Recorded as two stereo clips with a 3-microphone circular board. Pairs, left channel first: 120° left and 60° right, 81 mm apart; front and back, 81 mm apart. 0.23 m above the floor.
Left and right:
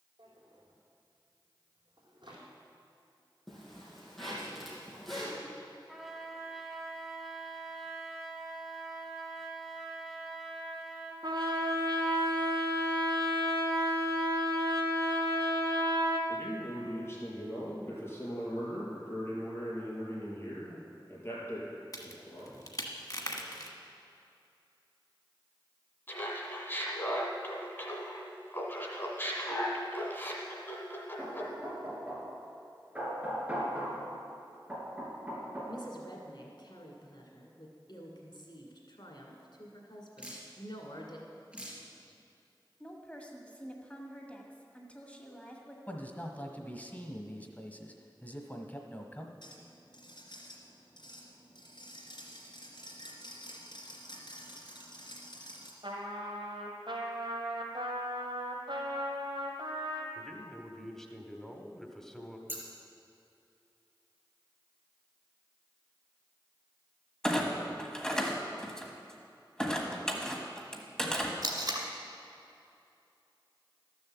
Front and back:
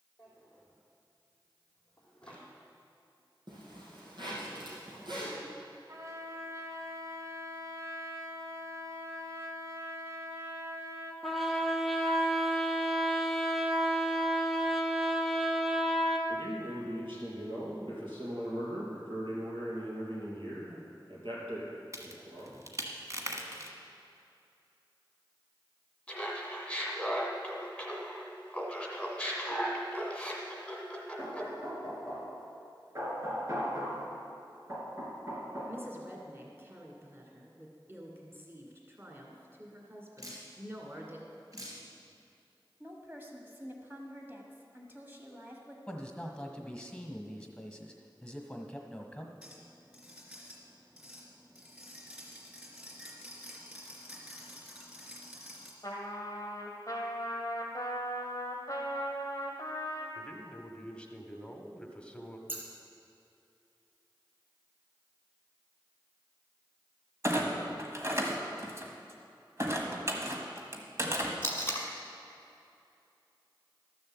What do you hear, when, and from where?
0.2 s a drawer: 80° right, 3.5 m
3.5 s a zipper: 150° right, 3.5 m
5.9 s a trumpet: 145° right, 1.2 m
11.2 s a trumpet: 90° right, 1.4 m
16.3 s a man speaking: straight behind, 4 m
21.9 s a crack: 145° left, 1.3 m
26.1 s laughter: 80° left, 1.6 m
31.2 s knocking: 130° right, 3 m
35.7 s a woman speaking: 120° left, 2.0 m
40.2 s dripping: 135° right, 3 m
42.8 s a woman speaking: 170° left, 1.7 m
45.9 s a man speaking: 70° left, 1.3 m
49.4 s a clink: 110° left, 3 m
55.8 s a trumpet: 50° right, 2.0 m
60.1 s a man speaking: 45° left, 1.0 m
62.5 s scissors: 120° right, 2.5 m
67.2 s a clunk: 165° right, 1.4 m
71.4 s tape being pulled: 55° right, 1.8 m